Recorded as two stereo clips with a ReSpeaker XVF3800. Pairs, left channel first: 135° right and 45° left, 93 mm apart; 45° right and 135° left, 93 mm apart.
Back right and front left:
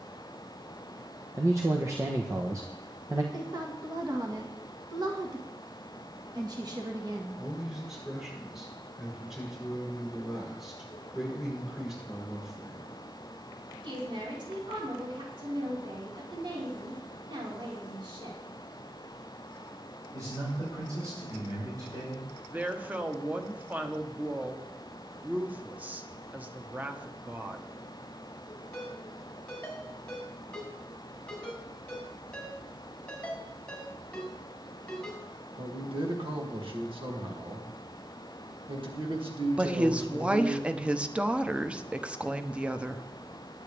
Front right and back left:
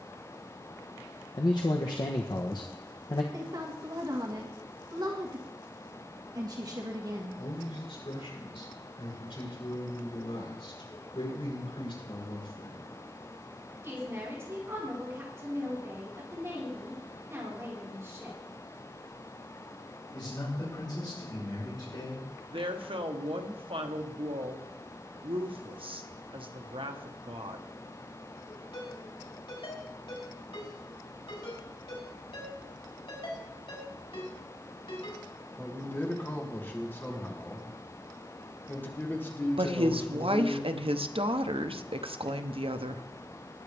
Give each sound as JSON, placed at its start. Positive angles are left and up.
{"t": 1.3, "sound": "a man speaking", "azimuth_deg": -10, "distance_m": 1.1}
{"t": 3.3, "sound": "a woman speaking", "azimuth_deg": 90, "distance_m": 1.7}
{"t": 7.4, "sound": "a man speaking", "azimuth_deg": -40, "distance_m": 8.0}
{"t": 13.8, "sound": "a woman speaking", "azimuth_deg": 70, "distance_m": 4.5}
{"t": 20.1, "sound": "a man speaking", "azimuth_deg": -5, "distance_m": 5.5}
{"t": 22.5, "sound": "a woman speaking", "azimuth_deg": 120, "distance_m": 1.3}
{"t": 28.7, "sound": "a ringtone", "azimuth_deg": -55, "distance_m": 4.5}
{"t": 35.6, "sound": "a man speaking", "azimuth_deg": 25, "distance_m": 2.5}
{"t": 39.6, "sound": "a woman speaking", "azimuth_deg": 125, "distance_m": 0.8}